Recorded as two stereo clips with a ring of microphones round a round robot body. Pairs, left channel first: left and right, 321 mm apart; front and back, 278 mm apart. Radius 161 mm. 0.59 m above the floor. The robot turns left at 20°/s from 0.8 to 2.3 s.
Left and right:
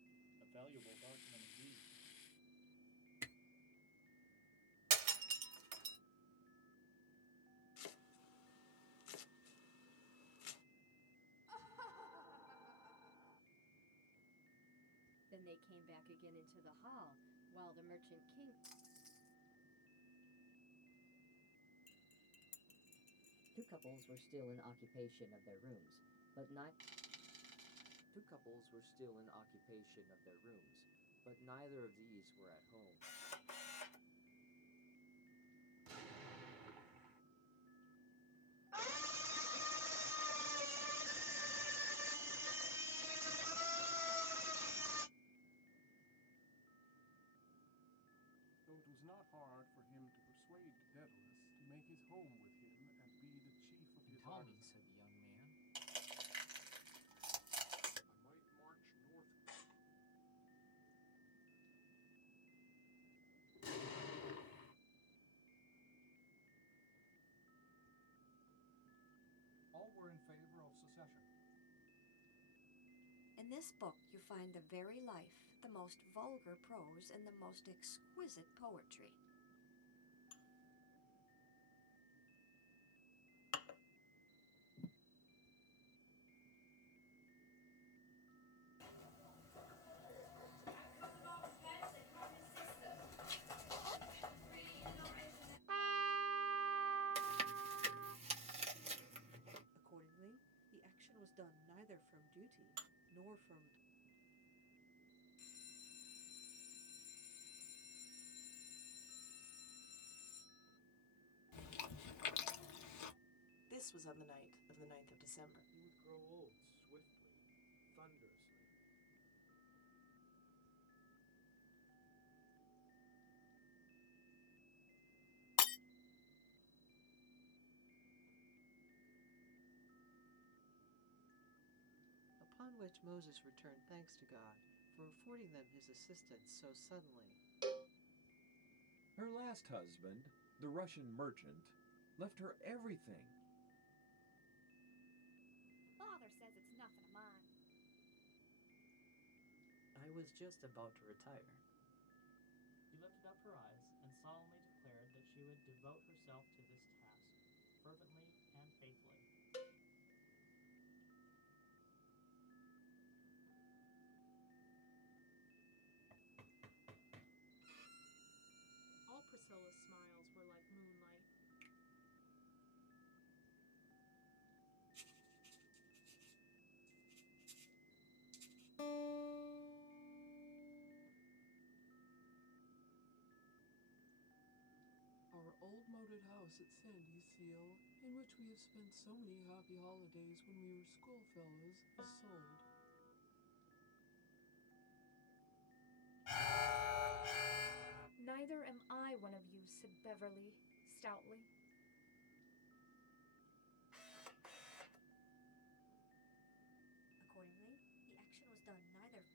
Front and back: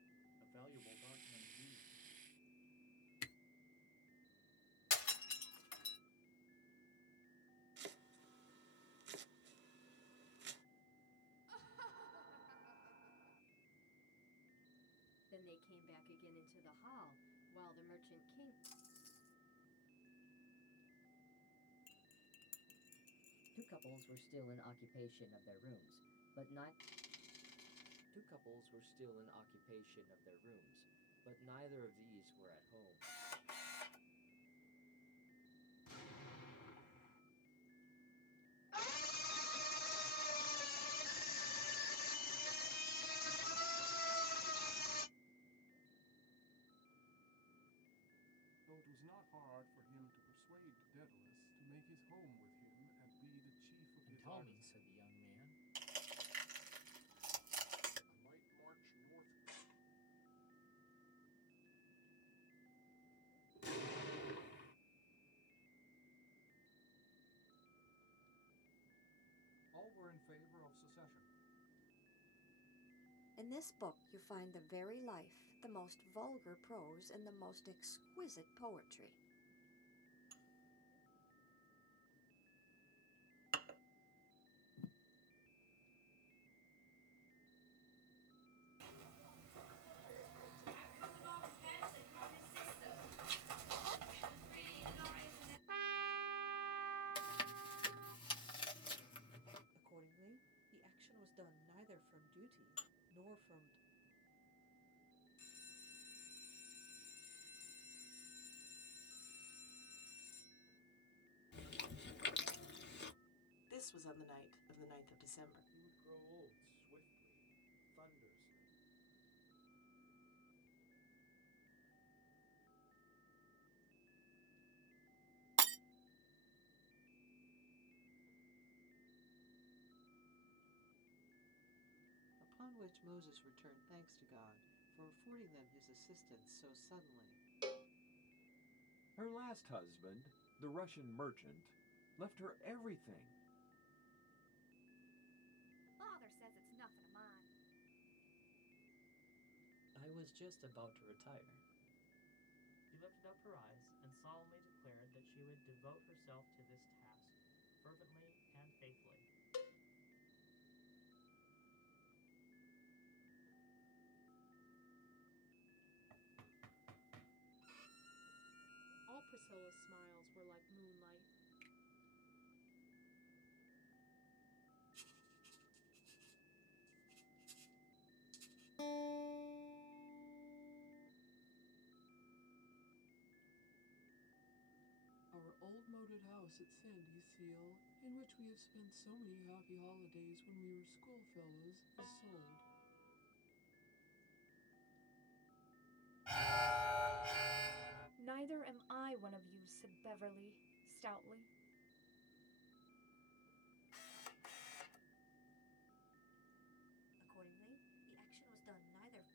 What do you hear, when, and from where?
0.4 s a man speaking: 60° right, 0.9 m; by 2.0 s 85° right, 0.9 m
3.2 s a camera shutter: 10° right, 0.7 m
4.9 s breaking glass: 55° right, 1.2 m
7.8 s chopping: 130° left, 0.6 m
11.5 s laughter: 165° right, 0.7 m
15.3 s a woman speaking: 40° right, 0.8 m
18.6 s a splash: 5° right, 1.0 m
21.9 s cutlery clinking: 20° left, 0.7 m
23.6 s a man speaking: 20° right, 0.7 m
26.8 s frying: 45° right, 1.5 m
28.1 s a man speaking: 155° right, 0.7 m
33.0 s a camera shutter: 30° left, 1.1 m
35.8 s an explosion: 65° right, 1.4 m
38.7 s a scream: 15° right, 0.9 m
48.7 s a man speaking: 175° right, 0.8 m
54.1 s a man speaking: 55° left, 1.5 m
55.8 s crushing: 150° right, 1.4 m
58.1 s a man speaking: 25° left, 1.5 m
59.5 s tearing paper: 35° left, 1.5 m
63.5 s an explosion: 40° left, 1.8 m
69.7 s a man speaking: 40° right, 1.3 m
73.4 s a woman speaking: 75° left, 0.9 m
80.3 s dishes clattering: 120° left, 0.7 m
84.8 s a thud: 20° left, 0.7 m
88.8 s a zipper: 170° left, 0.7 m
95.7 s a trumpet: 125° right, 0.7 m
97.2 s chewing: 50° right, 1.0 m
99.8 s a woman speaking: 130° right, 0.8 m
102.8 s dishes clattering: 65° right, 0.9 m
105.4 s a bell: 25° left, 1.5 m
111.5 s chewing: 55° left, 1.0 m
113.7 s a woman speaking: 25° left, 1.5 m
115.7 s a man speaking: 120° right, 1.2 m
125.6 s breaking glass: 135° left, 0.7 m
132.4 s a woman speaking: 115° right, 0.8 m
137.6 s a cowbell: 135° right, 0.7 m
139.2 s a man speaking: 80° right, 0.6 m
146.0 s a woman speaking: 150° right, 0.7 m
149.9 s a man speaking: 160° right, 0.8 m
152.9 s a man speaking: 15° right, 1.4 m
159.5 s a cowbell: 20° left, 0.8 m
166.1 s knocking: 160° right, 0.7 m
167.6 s a violin: 130° right, 1.5 m
169.1 s a woman speaking: 110° left, 1.3 m
171.6 s a finger snap: 145° right, 0.8 m
174.9 s writing: 140° right, 1.4 m
178.8 s a guitar: 70° left, 1.1 m
185.3 s a woman speaking: 55° left, 1.6 m
192.0 s a piano: 20° left, 1.2 m
196.3 s an alarm: 85° left, 1.5 m
198.2 s a woman speaking: 130° left, 0.8 m
203.9 s a camera shutter: straight ahead, 0.6 m
207.2 s a woman speaking: 30° left, 1.8 m